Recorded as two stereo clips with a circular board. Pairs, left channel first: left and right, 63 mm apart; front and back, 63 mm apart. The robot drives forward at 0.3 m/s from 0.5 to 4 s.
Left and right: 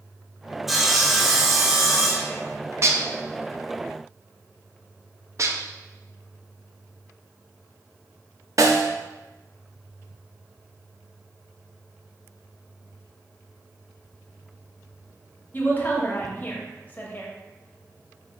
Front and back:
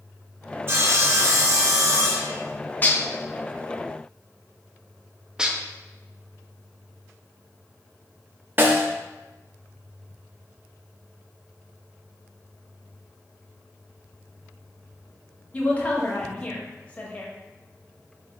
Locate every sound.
0.7 s sawing: 175° right, 0.6 m; by 2.4 s straight behind, 1.0 m
2.8 s dishes clattering: 55° right, 0.5 m; by 5.6 s 105° right, 0.5 m
8.6 s a snare drum: 120° right, 0.5 m
15.5 s a woman speaking: 55° left, 0.9 m